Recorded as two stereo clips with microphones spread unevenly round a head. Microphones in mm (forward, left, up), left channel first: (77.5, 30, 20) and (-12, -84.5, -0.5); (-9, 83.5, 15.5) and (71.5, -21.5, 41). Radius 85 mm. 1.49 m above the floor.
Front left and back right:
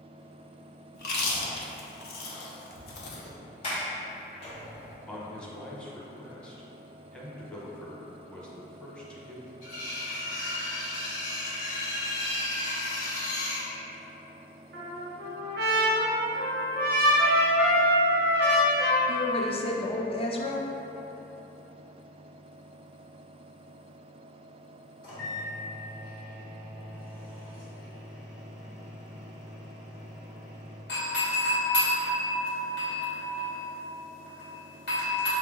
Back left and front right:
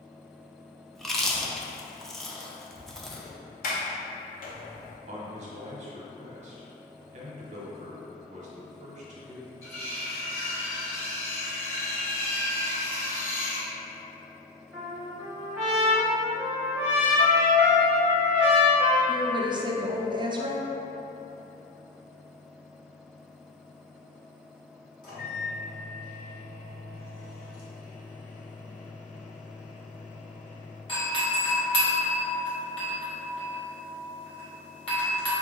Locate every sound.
0.9 s chewing: 45° left, 0.7 m
3.6 s a sliding door: 110° left, 0.9 m
5.1 s a man speaking: 30° right, 1.0 m
9.6 s cutlery clinking: 50° left, 1.2 m
14.7 s a trumpet: 130° right, 1.1 m
19.1 s a woman speaking: straight ahead, 0.6 m
25.0 s a microwave: 115° left, 1.7 m
30.9 s a doorbell: 85° left, 1.9 m